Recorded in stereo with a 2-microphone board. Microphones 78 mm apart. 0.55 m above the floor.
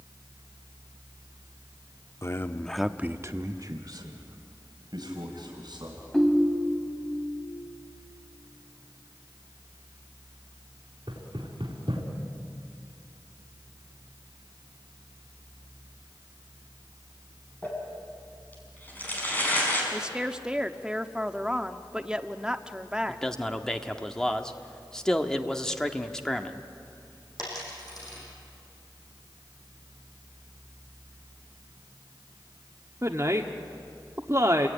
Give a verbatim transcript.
I am happy to meet you, sir. His voice was soft. They scarce dared fare farther on, but yet would not turn back. It does not obey Kepler's laws. Still, it was a striking experiment. Good night. Applied.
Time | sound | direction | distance
2.2 | a man speaking | 35° left (ahead or behind) | 1.1 m
6.1 | a ringtone | centre (ahead or behind) | 2 m
11.1 | knocking | 75° right (ahead or behind) | 4 m
17.6 | crumpling | 20° left (ahead or behind) | 5.5 m
19.9 | a woman speaking | 10° right (ahead or behind) | 0.9 m
23.1 | a man speaking | 5° left (ahead or behind) | 1.3 m
27.4 | a dropped coin | 50° left (ahead or behind) | 8.5 m
33.0 | a woman speaking | 40° right (ahead or behind) | 1.2 m